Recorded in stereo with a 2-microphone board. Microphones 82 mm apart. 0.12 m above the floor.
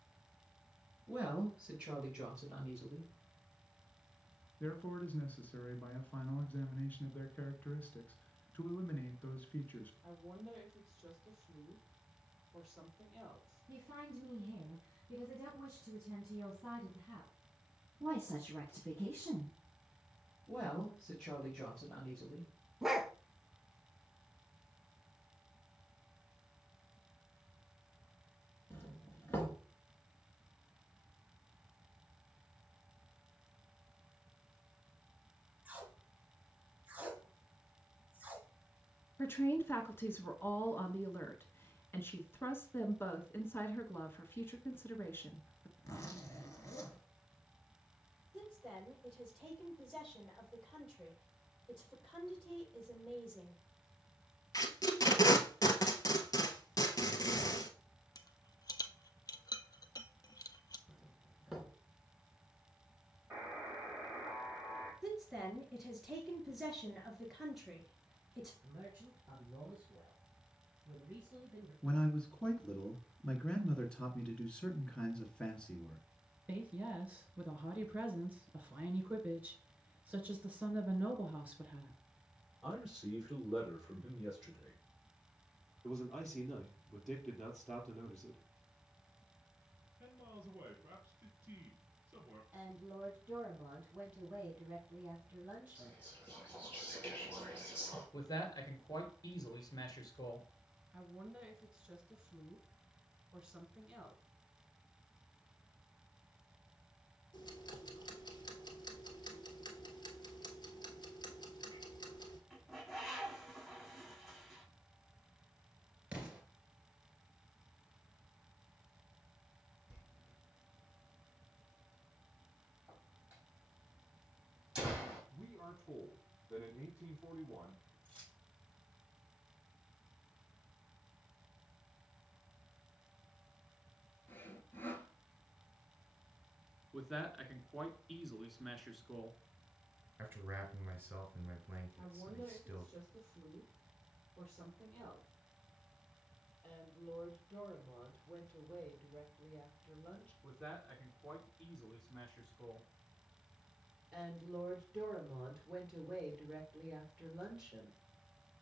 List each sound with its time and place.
1.1 s a woman speaking: 20° right (ahead or behind), 1.9 m; by 3.1 s 5° right (ahead or behind), 4 m
4.6 s a man speaking: 20° left (ahead or behind), 1.2 m
10.0 s a woman speaking: 5° right (ahead or behind), 3.5 m
13.7 s a woman speaking: 20° right (ahead or behind), 3 m
18.0 s a woman speaking: 25° right (ahead or behind), 3.5 m
20.5 s a woman speaking: 5° left (ahead or behind), 3.5 m
22.8 s a dog barking: 5° right (ahead or behind), 0.6 m
28.7 s a doorbell: 25° left (ahead or behind), 1.8 m
35.6 s tape being pulled: 15° right (ahead or behind), 2.0 m
39.2 s a woman speaking: 30° left (ahead or behind), 1.2 m
45.8 s a zipper: 35° left (ahead or behind), 2 m
48.3 s a woman speaking: 5° right (ahead or behind), 4.5 m
54.5 s tape being pulled: 45° left (ahead or behind), 0.9 m
58.1 s a rattle: 50° left (ahead or behind), 0.6 m
60.9 s a doorbell: 5° right (ahead or behind), 1.6 m
63.3 s a buzzer: 15° right (ahead or behind), 3 m
65.0 s a woman speaking: centre (ahead or behind), 1.7 m
68.6 s a man speaking: 20° right (ahead or behind), 2.5 m
71.8 s a man speaking: 10° left (ahead or behind), 1.1 m
76.5 s a woman speaking: 20° right (ahead or behind), 1.7 m
82.6 s a man speaking: 5° right (ahead or behind), 4 m
85.8 s a man speaking: 5° left (ahead or behind), 3 m
90.0 s a man speaking: 25° right (ahead or behind), 3 m
92.5 s a woman speaking: 20° right (ahead or behind), 3 m
95.8 s whispering: 20° left (ahead or behind), 2.5 m
98.1 s a man speaking: 50° left (ahead or behind), 1.6 m
100.9 s a woman speaking: 10° right (ahead or behind), 1.7 m
107.3 s ticking: 60° left (ahead or behind), 1.3 m
112.5 s a bird: centre (ahead or behind), 2.5 m
116.1 s an explosion: 15° right (ahead or behind), 2 m
119.9 s a door slam: 15° right (ahead or behind), 3.5 m
125.3 s a man speaking: 15° right (ahead or behind), 3.5 m
128.1 s keys jangling: 15° left (ahead or behind), 2.5 m
134.3 s sawing: 25° left (ahead or behind), 0.8 m
136.9 s a man speaking: centre (ahead or behind), 1.2 m
140.2 s a man speaking: 25° right (ahead or behind), 1.5 m
142.0 s a woman speaking: 5° left (ahead or behind), 3.5 m
146.6 s a woman speaking: 15° left (ahead or behind), 3 m
150.4 s a man speaking: 5° left (ahead or behind), 4.5 m
154.1 s a woman speaking: 10° right (ahead or behind), 2.5 m